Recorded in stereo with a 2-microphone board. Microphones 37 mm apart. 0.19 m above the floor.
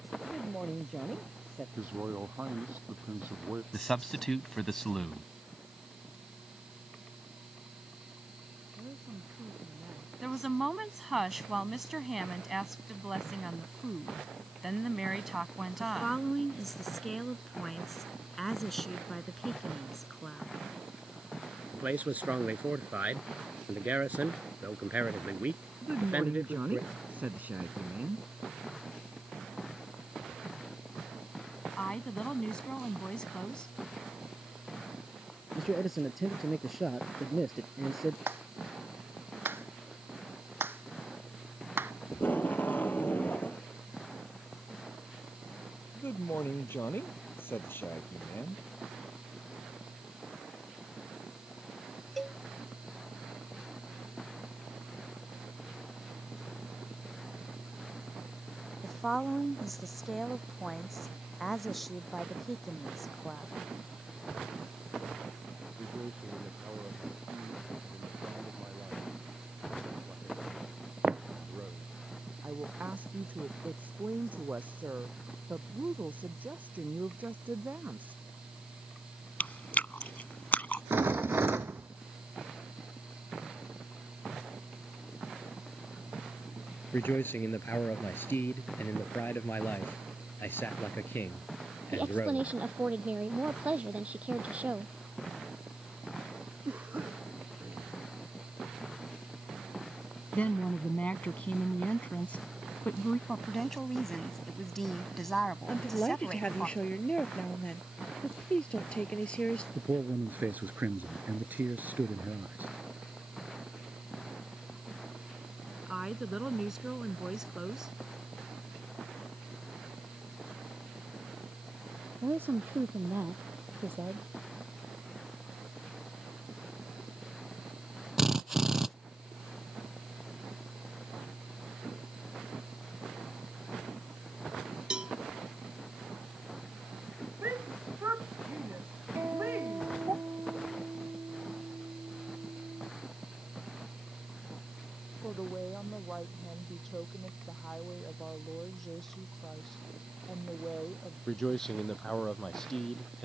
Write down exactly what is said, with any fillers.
Good morning, Johnny. His Royal Highness, the Prince of Wales. The substitute for the saloon. There was a moment's hush while Mister Hammond asked a blessing on the food. Then the merry talk went on. The following is the scale of points as issued by the Pekingese Club. The place was strongly fortified, and the garrison, though comparatively weak, defended it with grit, said the shaggy man. I, the little newsgirl in boy's clothes. Mister Edison attempted to make a shot, but missed it, and said, "Good morning, Johnny," said the shaggy man. The following is the scale of points as issued by the Pekingese Club. Rejoicing in the power of my steed and in the pride of my life. Rose. I will ask you to explain to us, sir, the brutal suggestion you have just advanced. Rejoicing in the power of my steed and in the pride of my life, I sat like a king. The explanation rode. Afforded Mary more pleasure than she cared to show. Then one of the magter came in the entrance, but for prudential reasons it was deemed desirable I'm to delighted to have you show your nerve now and then, but please don't take any serious... The poor woman's face was crimson, and the tears stood in her eyes. I, the little newsgirl in boy's clothes. There is some truth in that, he said. For the way on the right hand betokeneth the highway of our Lord Jesus Christ, and the way of... Rejoicing in the power of my steed,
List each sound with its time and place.
0.2 s a man speaking: centre (ahead or behind)
1.8 s a man speaking: 55° right (ahead or behind)
3.7 s a man speaking: 10° left (ahead or behind)
8.8 s a woman speaking: 65° right (ahead or behind)
10.2 s a woman speaking: 5° right (ahead or behind)
15.8 s a woman speaking: 5° left (ahead or behind)
21.7 s a man speaking: 45° right (ahead or behind)
25.8 s a man speaking: 50° right (ahead or behind)
31.7 s a woman speaking: 25° left (ahead or behind)
35.5 s a man speaking: 5° right (ahead or behind)
38.3 s a clap: 75° right (ahead or behind)
42.1 s tape being pulled: 50° left (ahead or behind)
46.0 s a man speaking: 75° left (ahead or behind)
52.2 s a cowbell: 5° left (ahead or behind)
58.8 s a woman speaking: centre (ahead or behind)
65.8 s a man speaking: 30° right (ahead or behind)
71.0 s footsteps: 30° right (ahead or behind)
72.4 s a woman speaking: 45° right (ahead or behind)
79.4 s chewing: 45° left (ahead or behind)
80.9 s a rattle: 70° right (ahead or behind)
86.9 s a man speaking: 70° left (ahead or behind)
91.9 s a woman speaking: 35° right (ahead or behind)
96.7 s a cough: 45° right (ahead or behind)
100.3 s a woman speaking: 40° left (ahead or behind)
103.3 s a woman speaking: 10° left (ahead or behind)
105.7 s a woman speaking: 30° left (ahead or behind)
109.8 s a man speaking: 50° right (ahead or behind)
115.9 s a woman speaking: 15° right (ahead or behind)
122.2 s a woman speaking: 70° right (ahead or behind)
128.2 s a drill: 10° right (ahead or behind)
134.9 s a cowbell: 25° right (ahead or behind)
137.4 s a shout: 75° right (ahead or behind)
139.2 s a guitar: 85° right
145.2 s a woman speaking: 5° left (ahead or behind)
151.3 s a man speaking: 10° left (ahead or behind)